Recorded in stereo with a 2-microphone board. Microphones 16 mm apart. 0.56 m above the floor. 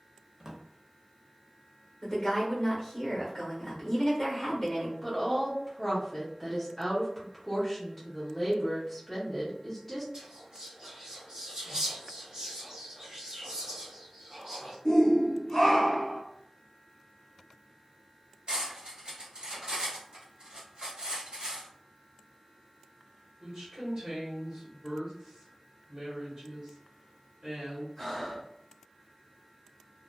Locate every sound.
0.4 s a drawer: 30° right (ahead or behind), 0.6 m
2.0 s a woman speaking: 10° left (ahead or behind), 1.1 m
5.0 s a woman speaking: 20° left (ahead or behind), 0.8 m
10.1 s whispering: 30° right (ahead or behind), 1.4 m
14.8 s a shout: 30° left (ahead or behind), 0.7 m
18.5 s cutlery clinking: 65° right (ahead or behind), 1.1 m
23.4 s a woman speaking: 45° right (ahead or behind), 1.3 m
28.0 s breathing: 30° left (ahead or behind), 1.4 m